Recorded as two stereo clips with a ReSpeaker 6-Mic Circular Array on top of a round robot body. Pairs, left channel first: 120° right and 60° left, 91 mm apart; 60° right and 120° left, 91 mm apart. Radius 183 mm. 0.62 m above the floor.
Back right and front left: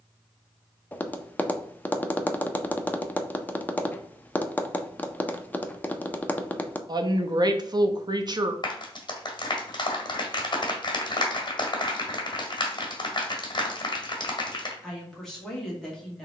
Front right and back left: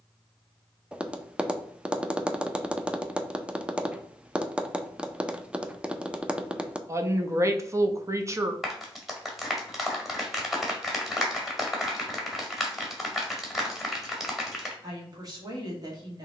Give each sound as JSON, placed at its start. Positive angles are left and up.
{"t": 0.9, "sound": "tapping", "azimuth_deg": -175, "distance_m": 0.7}
{"t": 6.9, "sound": "a woman speaking", "azimuth_deg": 75, "distance_m": 0.9}
{"t": 8.6, "sound": "a clap", "azimuth_deg": -150, "distance_m": 1.8}
{"t": 14.8, "sound": "a woman speaking", "azimuth_deg": 155, "distance_m": 2.0}